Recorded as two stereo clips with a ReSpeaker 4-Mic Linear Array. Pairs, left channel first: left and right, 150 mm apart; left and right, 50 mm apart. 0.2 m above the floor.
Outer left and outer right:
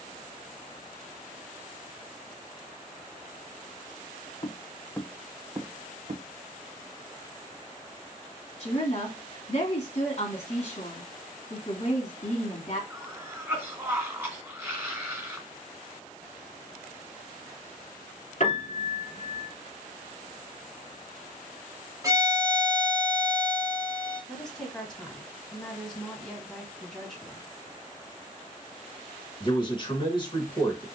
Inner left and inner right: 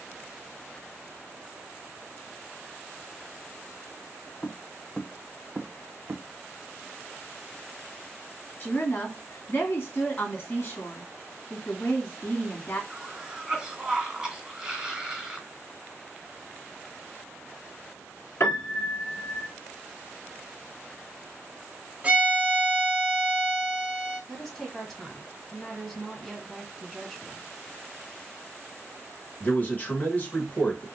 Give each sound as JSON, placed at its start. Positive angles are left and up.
{"t": 4.4, "sound": "footsteps", "side_deg": 35, "distance_m": 0.8}
{"t": 8.6, "sound": "a woman speaking", "side_deg": 50, "distance_m": 1.7}
{"t": 12.9, "sound": "a cough", "side_deg": -15, "distance_m": 1.7}
{"t": 18.4, "sound": "a piano", "side_deg": 55, "distance_m": 1.2}
{"t": 22.0, "sound": "a violin", "side_deg": -25, "distance_m": 1.0}
{"t": 24.3, "sound": "a woman speaking", "side_deg": 5, "distance_m": 1.4}
{"t": 29.4, "sound": "a man speaking", "side_deg": 35, "distance_m": 1.5}